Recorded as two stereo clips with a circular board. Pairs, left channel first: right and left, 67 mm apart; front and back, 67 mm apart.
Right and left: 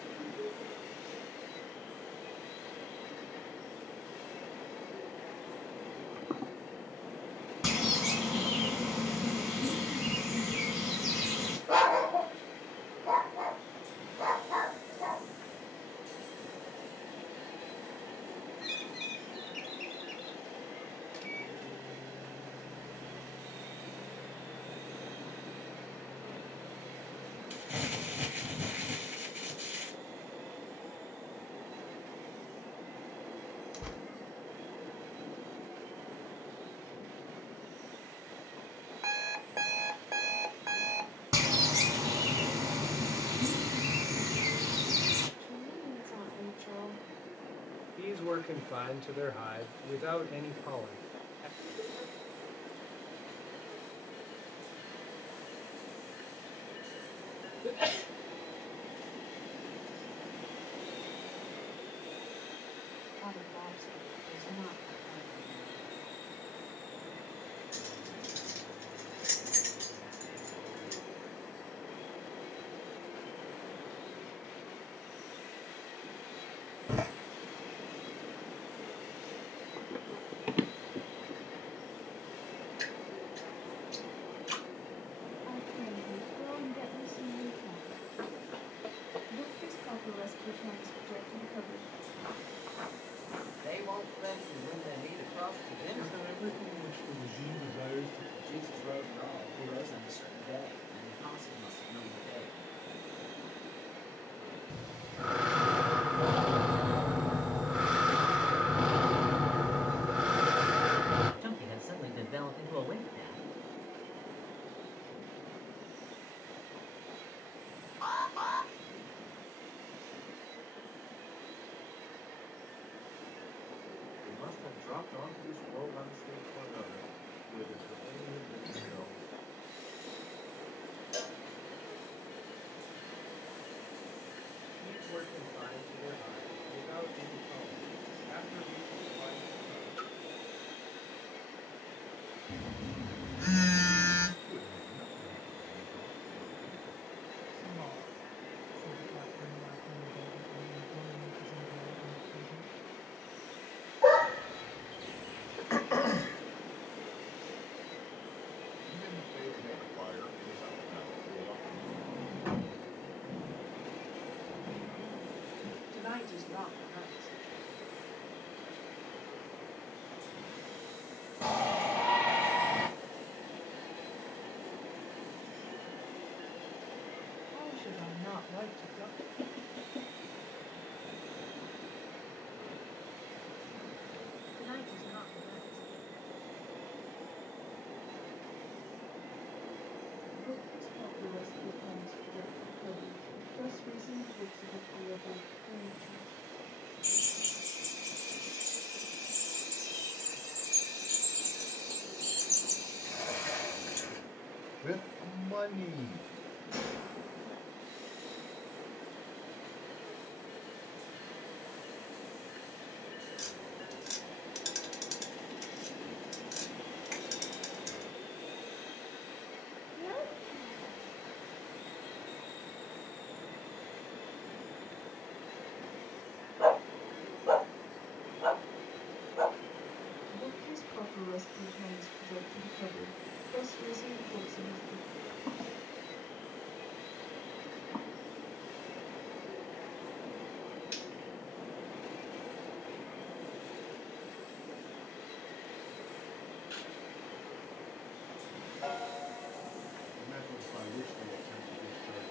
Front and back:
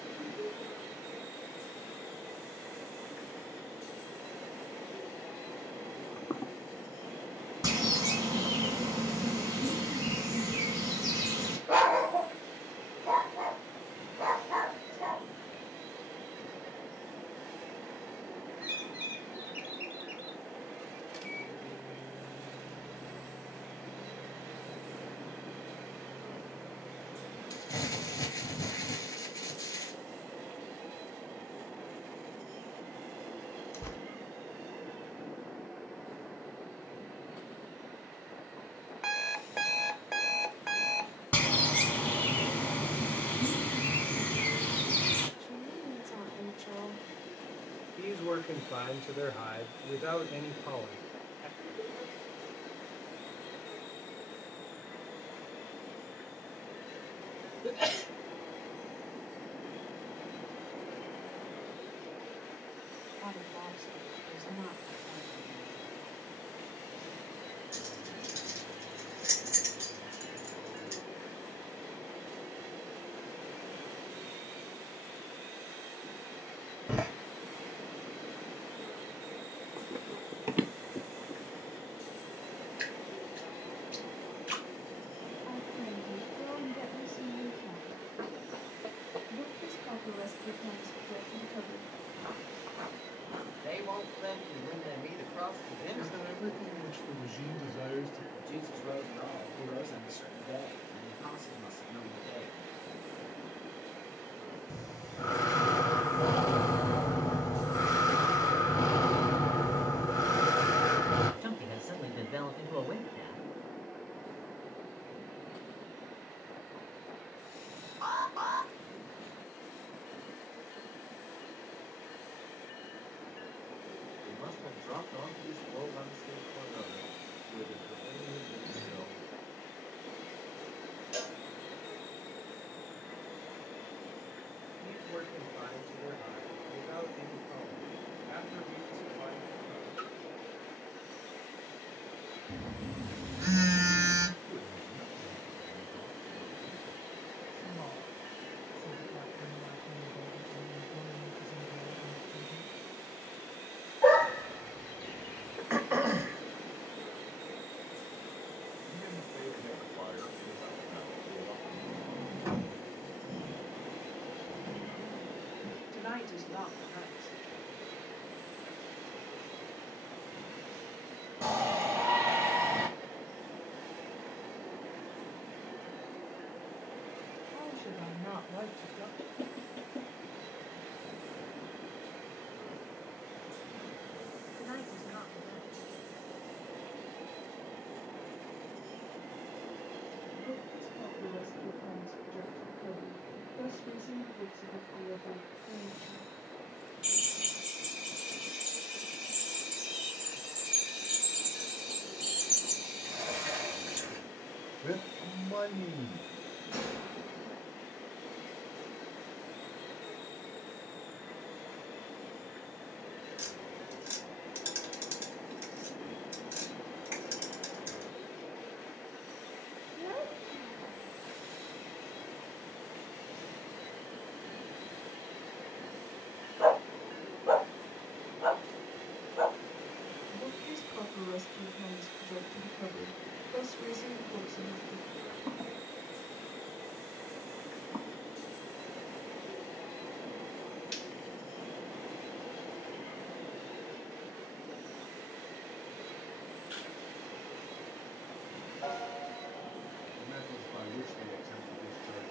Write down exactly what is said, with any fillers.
Bees were confined to their hive without any pollen. Water lobster does not I pray you, go and get me some new cat. Lucas Papyrus pretends to check the cupboard. They won't thank you when they meet across the dinner. Is that everything which the regime desires to... Jesus rose at all. He rose on a certain day, and the apostles must have known the date. Chunky has suddenly developed into a wimp, Dad. They must have dropped onto this world unsafe for another, where there could only have been themselves. Bees were confined to their hive without any pollen. After being supplied with honey, would have nothing happen to you, Doc, would they? "Ah," said the captain, laughing indulgently and drumming with his umbrella on the pavement. Even if they have had a fire, it is out now, and they are... Tonight is not the night, said Chunky. How should I not like to go? Tonight is not the night. Bookcase Papyrus upon his projecting cupboard, thus raising the books above the level of the furniture. With money. Your turn. Bookcase Papyrus upon his projecting cupboard, thus raising the books above the... The methods by which they attempt to discharge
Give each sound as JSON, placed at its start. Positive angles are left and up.
{"t": 0.2, "sound": "laughter", "azimuth_deg": 110, "distance_m": 1.2}
{"t": 6.0, "sound": "footsteps", "azimuth_deg": 30, "distance_m": 0.6}
{"t": 7.6, "sound": "a bird", "azimuth_deg": 175, "distance_m": 2.5}
{"t": 11.7, "sound": "a dog barking", "azimuth_deg": 120, "distance_m": 3.0}
{"t": 18.6, "sound": "a bird", "azimuth_deg": 180, "distance_m": 0.9}
{"t": 21.1, "sound": "a microwave", "azimuth_deg": -70, "distance_m": 1.0}
{"t": 27.5, "sound": "crumpling", "azimuth_deg": 30, "distance_m": 1.0}
{"t": 33.7, "sound": "tearing paper", "azimuth_deg": 25, "distance_m": 1.3}
{"t": 39.0, "sound": "an alarm clock", "azimuth_deg": 95, "distance_m": 0.5}
{"t": 41.3, "sound": "a bird", "azimuth_deg": 65, "distance_m": 0.8}
{"t": 45.4, "sound": "a woman speaking", "azimuth_deg": 95, "distance_m": 0.9}
{"t": 48.0, "sound": "a man speaking", "azimuth_deg": 35, "distance_m": 0.8}
{"t": 51.6, "sound": "laughter", "azimuth_deg": 120, "distance_m": 3.0}
{"t": 57.6, "sound": "a sneeze", "azimuth_deg": 90, "distance_m": 0.8}
{"t": 63.2, "sound": "a woman speaking", "azimuth_deg": -125, "distance_m": 1.2}
{"t": 67.7, "sound": "keys jangling", "azimuth_deg": 135, "distance_m": 1.8}
{"t": 76.9, "sound": "a door slam", "azimuth_deg": 115, "distance_m": 1.1}
{"t": 79.8, "sound": "running footsteps", "azimuth_deg": -160, "distance_m": 1.2}
{"t": 82.8, "sound": "dripping", "azimuth_deg": 115, "distance_m": 2.5}
{"t": 85.5, "sound": "a woman speaking", "azimuth_deg": -55, "distance_m": 1.0}
{"t": 87.9, "sound": "running footsteps", "azimuth_deg": 170, "distance_m": 1.5}
{"t": 89.3, "sound": "a woman speaking", "azimuth_deg": 165, "distance_m": 1.9}
{"t": 92.0, "sound": "footsteps", "azimuth_deg": 125, "distance_m": 1.0}
{"t": 93.6, "sound": "a woman speaking", "azimuth_deg": 120, "distance_m": 1.3}
{"t": 96.0, "sound": "a man speaking", "azimuth_deg": 110, "distance_m": 1.0}
{"t": 98.3, "sound": "a woman speaking", "azimuth_deg": 120, "distance_m": 3.5}
{"t": 104.7, "sound": "breathing", "azimuth_deg": 20, "distance_m": 0.9}
{"t": 111.4, "sound": "a man speaking", "azimuth_deg": 130, "distance_m": 1.0}
{"t": 118.0, "sound": "an alarm", "azimuth_deg": -165, "distance_m": 1.8}
{"t": 124.2, "sound": "a man speaking", "azimuth_deg": 150, "distance_m": 2.5}
{"t": 128.6, "sound": "a guitar", "azimuth_deg": 170, "distance_m": 1.0}
{"t": 131.1, "sound": "a cowbell", "azimuth_deg": 105, "distance_m": 1.7}
{"t": 134.8, "sound": "a man speaking", "azimuth_deg": 135, "distance_m": 2.5}
{"t": 140.0, "sound": "a splash", "azimuth_deg": 175, "distance_m": 1.5}
{"t": 142.5, "sound": "a phone buzzing", "azimuth_deg": -145, "distance_m": 1.0}
{"t": 144.4, "sound": "a man speaking", "azimuth_deg": 140, "distance_m": 2.0}
{"t": 147.5, "sound": "a woman speaking", "azimuth_deg": 45, "distance_m": 1.3}
{"t": 154.0, "sound": "a dog barking", "azimuth_deg": 70, "distance_m": 1.8}
{"t": 155.7, "sound": "throat clearing", "azimuth_deg": -130, "distance_m": 0.5}
{"t": 158.8, "sound": "a man speaking", "azimuth_deg": 150, "distance_m": 1.5}
{"t": 161.7, "sound": "a sliding door", "azimuth_deg": 145, "distance_m": 1.5}
{"t": 165.9, "sound": "a woman speaking", "azimuth_deg": 90, "distance_m": 2.0}
{"t": 171.4, "sound": "a shout", "azimuth_deg": 145, "distance_m": 1.5}
{"t": 177.5, "sound": "a woman speaking", "azimuth_deg": 165, "distance_m": 1.6}
{"t": 179.2, "sound": "knocking", "azimuth_deg": 135, "distance_m": 3.0}
{"t": 184.6, "sound": "a woman speaking", "azimuth_deg": -30, "distance_m": 0.9}
{"t": 190.4, "sound": "a woman speaking", "azimuth_deg": 40, "distance_m": 1.4}
{"t": 197.0, "sound": "a drill", "azimuth_deg": 105, "distance_m": 1.1}
{"t": 203.0, "sound": "a sliding door", "azimuth_deg": -145, "distance_m": 1.2}
{"t": 204.8, "sound": "a man speaking", "azimuth_deg": 35, "distance_m": 1.0}
{"t": 206.7, "sound": "a gunshot", "azimuth_deg": 125, "distance_m": 2.5}
{"t": 213.4, "sound": "tapping", "azimuth_deg": 180, "distance_m": 1.6}
{"t": 220.0, "sound": "a child speaking", "azimuth_deg": -145, "distance_m": 0.7}
{"t": 226.6, "sound": "a dog barking", "azimuth_deg": 125, "distance_m": 1.7}
{"t": 230.3, "sound": "a woman speaking", "azimuth_deg": -95, "distance_m": 1.4}
{"t": 235.1, "sound": "footsteps", "azimuth_deg": 140, "distance_m": 3.0}
{"t": 240.9, "sound": "frying", "azimuth_deg": 70, "distance_m": 1.1}
{"t": 246.7, "sound": "a camera shutter", "azimuth_deg": 120, "distance_m": 3.5}
{"t": 248.8, "sound": "a piano", "azimuth_deg": -15, "distance_m": 0.6}
{"t": 250.2, "sound": "a man speaking", "azimuth_deg": 140, "distance_m": 3.0}